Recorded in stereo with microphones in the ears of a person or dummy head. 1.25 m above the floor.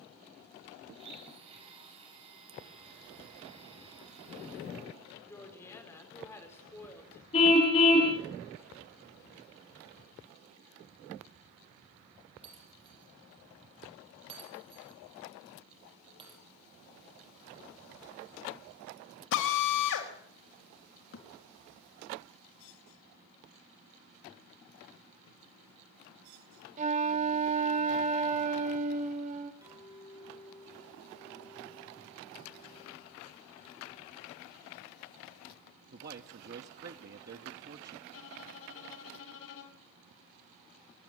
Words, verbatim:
Wife rejoiced greatly at their good fortune.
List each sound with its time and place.
0.9 s a blender: 30° right (ahead or behind), 5 m
5.3 s a woman speaking: 15° left (ahead or behind), 4.5 m
7.3 s a car horn: 30° left (ahead or behind), 3.5 m
12.4 s breaking glass: 25° right (ahead or behind), 6.5 m
19.3 s a drill: 70° left (ahead or behind), 3 m
21.1 s a thud: 70° left (ahead or behind), 4 m
26.8 s a flute: 35° right (ahead or behind), 1.3 m
29.6 s a clink: 15° right (ahead or behind), 7 m
35.9 s a man speaking: 45° right (ahead or behind), 0.8 m
38.1 s a violin: 70° left (ahead or behind), 3.5 m